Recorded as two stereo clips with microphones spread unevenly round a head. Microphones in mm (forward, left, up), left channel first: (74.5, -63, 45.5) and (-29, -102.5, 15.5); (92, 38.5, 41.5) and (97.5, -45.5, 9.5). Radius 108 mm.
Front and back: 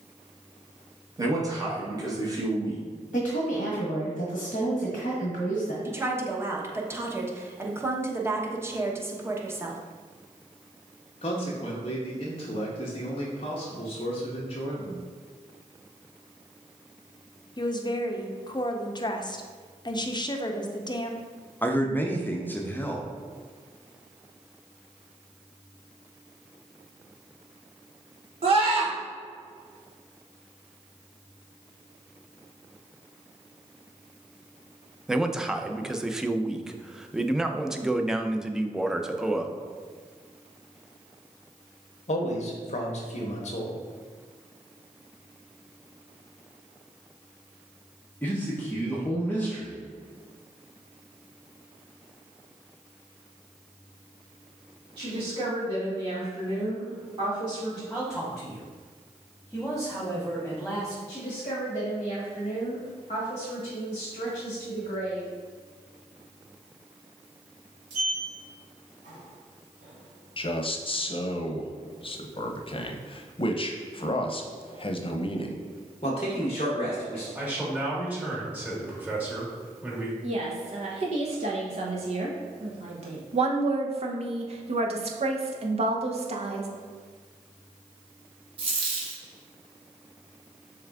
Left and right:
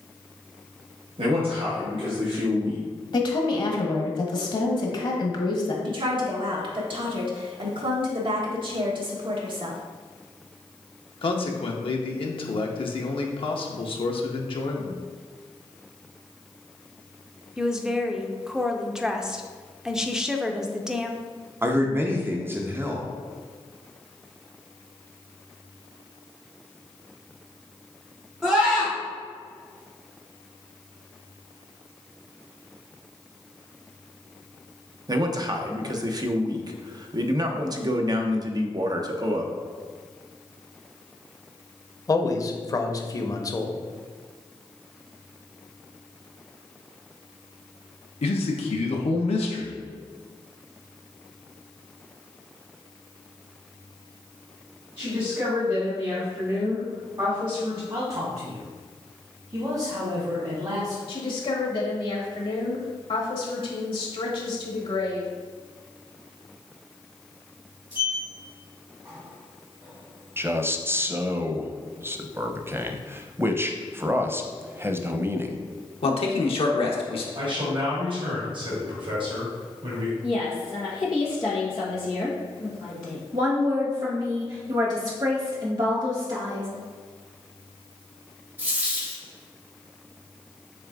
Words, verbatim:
They want to hide because they feel weak. They told me afterward that the stones had cut and bruised them. She tried to go out, but tottered and clung to the back of a chair to support herself. Consequently, the intellect is the only possible source of enjoyment. He was very poorly dressed, and she shivered as the damp... I heard many things in hell. They want to hide because they feel weak. They do not want to go down into deep water to Oa. Always, Franz a few months old. It is the key to the whole mystery. She discovered that in the afternoon, Officer... I'll talk to you. He was, however, at last... She discovered that in the afternoon, Officer Routine stretches to the grave. Just so, said Barbicane, which, for us, has no meaning. While taking a short rest, we... I shall now return, said the professor, when we... Yes, uh, he'll be studying some this year, replied Dave. One word from me, you are disgraced in Baldos dies.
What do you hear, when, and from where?
1.2 s a man speaking: 100° right, 1.3 m
3.1 s a woman speaking: 65° left, 1.3 m
5.8 s a woman speaking: 95° right, 1.1 m
11.2 s a man speaking: 70° left, 0.8 m
17.6 s a woman speaking: 30° right, 0.7 m
21.6 s a man speaking: 65° right, 0.7 m
28.4 s a scream: 160° right, 1.6 m
35.1 s a man speaking: 80° right, 0.6 m
42.1 s a man speaking: 35° left, 0.8 m
48.2 s a man speaking: 105° left, 0.7 m
55.0 s a woman speaking: 120° right, 1.9 m
57.9 s a man speaking: 65° right, 1.5 m
61.1 s a woman speaking: 75° left, 1.6 m
67.9 s a sliding door: 165° right, 1.3 m
70.4 s a man speaking: 25° right, 0.7 m
76.0 s a man speaking: 80° left, 1.0 m
77.3 s a man speaking: 85° right, 1.8 m
80.2 s a woman speaking: 165° left, 0.9 m
83.3 s a woman speaking: 135° right, 0.9 m
88.6 s a dropped coin: straight behind, 0.7 m